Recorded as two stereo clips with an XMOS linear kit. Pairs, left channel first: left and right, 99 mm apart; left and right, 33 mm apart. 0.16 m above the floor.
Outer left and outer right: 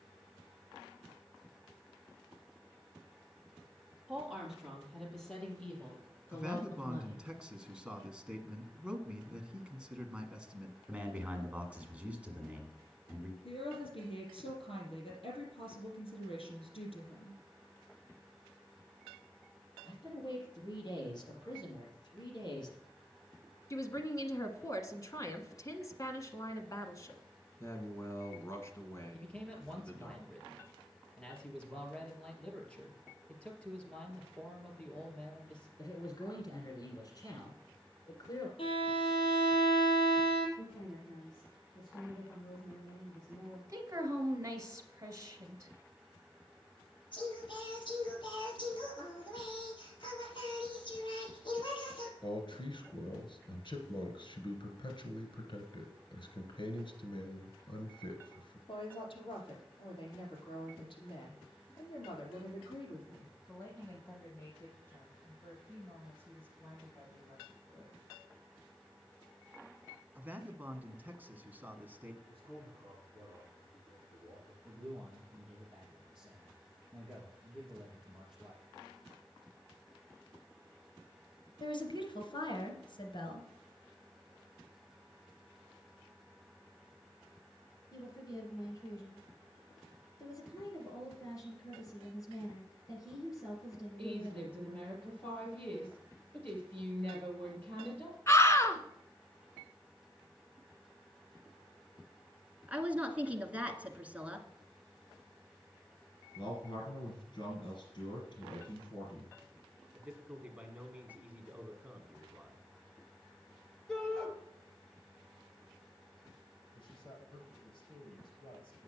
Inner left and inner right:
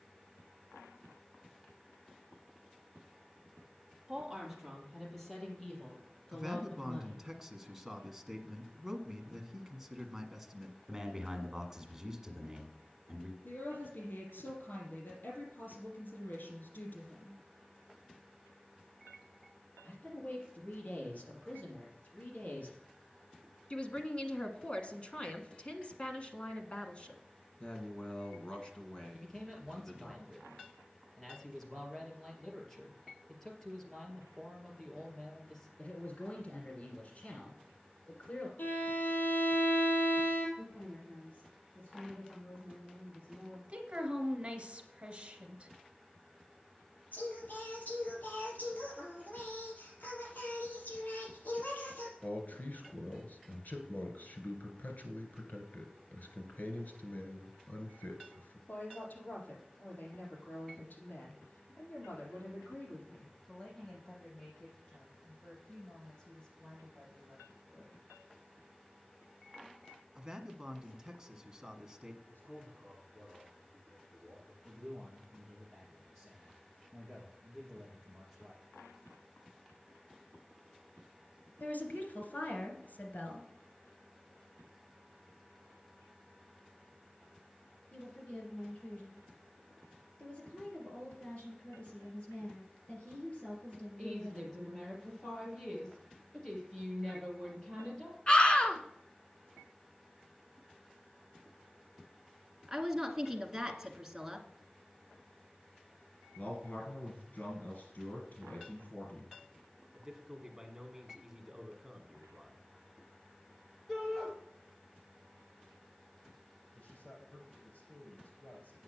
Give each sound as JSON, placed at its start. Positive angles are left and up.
{"t": 4.1, "sound": "a woman speaking", "side_deg": -10, "distance_m": 4.0}
{"t": 6.3, "sound": "a man speaking", "side_deg": -10, "distance_m": 1.4}
{"t": 10.9, "sound": "a man speaking", "side_deg": -15, "distance_m": 1.6}
{"t": 13.4, "sound": "a woman speaking", "side_deg": 75, "distance_m": 4.0}
{"t": 19.8, "sound": "a man speaking", "side_deg": 50, "distance_m": 5.0}
{"t": 23.7, "sound": "a woman speaking", "side_deg": 35, "distance_m": 1.3}
{"t": 27.6, "sound": "a man speaking", "side_deg": 30, "distance_m": 1.9}
{"t": 29.1, "sound": "a man speaking", "side_deg": 10, "distance_m": 2.5}
{"t": 35.8, "sound": "a man speaking", "side_deg": 45, "distance_m": 1.9}
{"t": 38.6, "sound": "a violin", "side_deg": 70, "distance_m": 2.5}
{"t": 40.6, "sound": "a woman speaking", "side_deg": 50, "distance_m": 4.0}
{"t": 43.7, "sound": "a woman speaking", "side_deg": -30, "distance_m": 2.0}
{"t": 47.1, "sound": "singing", "side_deg": 55, "distance_m": 5.0}
{"t": 52.2, "sound": "a man speaking", "side_deg": 60, "distance_m": 2.0}
{"t": 58.7, "sound": "a woman speaking", "side_deg": 60, "distance_m": 4.0}
{"t": 63.5, "sound": "a woman speaking", "side_deg": 30, "distance_m": 5.5}
{"t": 70.2, "sound": "a man speaking", "side_deg": -20, "distance_m": 1.2}
{"t": 72.3, "sound": "a man speaking", "side_deg": 75, "distance_m": 7.0}
{"t": 74.7, "sound": "a man speaking", "side_deg": 15, "distance_m": 3.5}
{"t": 81.6, "sound": "a woman speaking", "side_deg": 55, "distance_m": 2.5}
{"t": 87.9, "sound": "a woman speaking", "side_deg": 40, "distance_m": 3.0}
{"t": 94.0, "sound": "a woman speaking", "side_deg": 20, "distance_m": 4.5}
{"t": 98.3, "sound": "a scream", "side_deg": 30, "distance_m": 1.4}
{"t": 102.7, "sound": "a woman speaking", "side_deg": -15, "distance_m": 1.6}
{"t": 106.4, "sound": "a man speaking", "side_deg": 55, "distance_m": 2.5}
{"t": 109.9, "sound": "a man speaking", "side_deg": -15, "distance_m": 1.6}
{"t": 113.9, "sound": "a shout", "side_deg": 5, "distance_m": 3.0}
{"t": 116.7, "sound": "a man speaking", "side_deg": 55, "distance_m": 7.5}